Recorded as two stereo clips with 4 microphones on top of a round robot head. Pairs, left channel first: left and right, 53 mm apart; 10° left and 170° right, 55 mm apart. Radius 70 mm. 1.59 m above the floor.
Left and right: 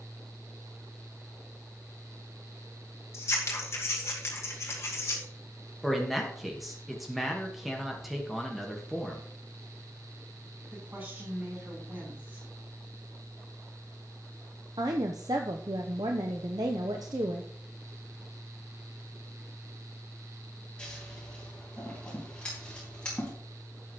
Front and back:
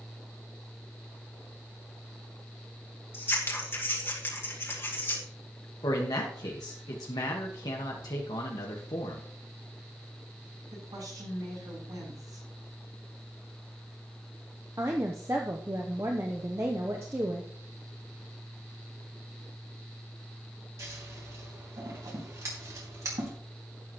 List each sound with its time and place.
3.1 s scissors: 55° left, 2.5 m
5.8 s a man speaking: 5° right, 1.5 m
10.7 s a woman speaking: 150° right, 7.5 m
14.8 s a woman speaking: 120° right, 0.7 m
20.8 s scissors: 160° left, 3.5 m